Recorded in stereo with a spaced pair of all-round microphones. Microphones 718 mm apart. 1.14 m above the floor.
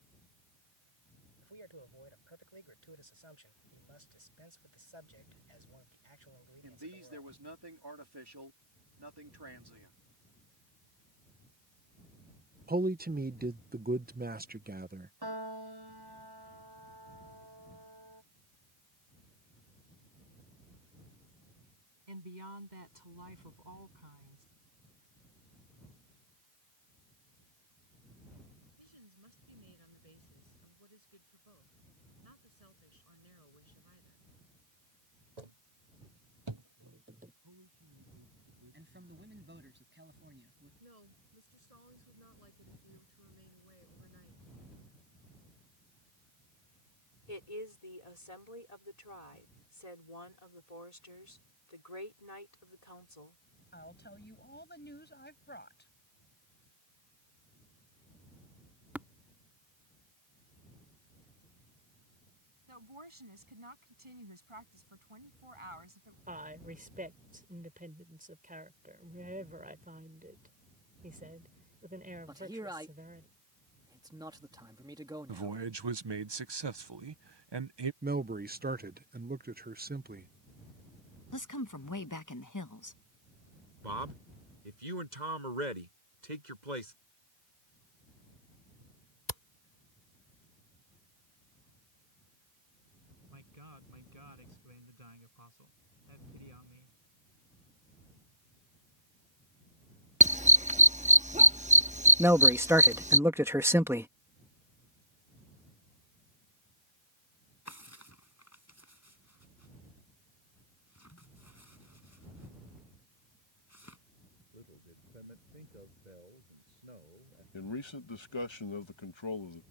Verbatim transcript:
If we are to avoid a perfectly gratuitous assumption, we must dispense with the subject as one of the actual ingredients. In these, the there was nothing artificial, nothing transient. Holy to me did the good master gather. And beyond that to life of all kinds. Decisions must be made on the basis of what is good for both, not the selfish or narrow wish of either. And from the women voters of California who... No, Mister Stallings would not like it if we were to remain away overnight. It is the assembly of the tribe, said one of the foresters, the great knight of the council. I'll tell you all the news I've brought. The abortionist could not continue his practice for twenty-four hours if it... I respect independence of character wherever I find it, he said, with an air of virtuous I... severity. It's not the time for me to go now. The voyage was made successfully, and... Melbury started and looked at her simply. This come from way back in the hills. Bob, if you and Tom are ready, take your place. My God, my God, exclaimed the dying apostle. Have pity on me. Melbury started and looked at her simply. Little did Clement think of bells and snow. In recent discussion of the control of the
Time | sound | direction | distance
1.4 | a man speaking | 40° right (ahead or behind) | ?
6.6 | a man speaking | 35° right (ahead or behind) | ?
12.7 | a man speaking | 15° right (ahead or behind) | ?
15.2 | a piano | 30° right (ahead or behind) | ?
22.1 | a woman speaking | 85° right | ?
28.8 | a woman speaking | 55° right (ahead or behind) | ?
35.4 | footsteps | 65° right (ahead or behind) | ?
37.4 | a man speaking | 30° right (ahead or behind) | ?
38.7 | a man speaking | 15° right (ahead or behind) | ?
40.8 | a woman speaking | 55° right (ahead or behind) | ?
47.3 | a woman speaking | 60° left (ahead or behind) | ?
53.7 | a woman speaking | 15° left (ahead or behind) | ?
59.0 | tapping | centre (ahead or behind) | ?
62.7 | a woman speaking | 45° right (ahead or behind) | ?
66.3 | a woman speaking | 10° right (ahead or behind) | ?
72.3 | a man speaking | 5° right (ahead or behind) | ?
75.3 | a man speaking | 35° right (ahead or behind) | ?
78.0 | a man speaking | 15° right (ahead or behind) | ?
81.3 | a woman speaking | 25° left (ahead or behind) | ?
83.8 | a man speaking | 75° right (ahead or behind) | ?
89.3 | a camera shutter | 65° left (ahead or behind) | ?
93.3 | a man speaking | 55° right (ahead or behind) | ?
100.2 | a dog barking | 10° right (ahead or behind) | ?
102.2 | a man speaking | 5° right (ahead or behind) | ?
107.7 | a drawer | 20° left (ahead or behind) | ?
114.5 | a man speaking | 75° right (ahead or behind) | ?
117.5 | a man speaking | 40° left (ahead or behind) | ?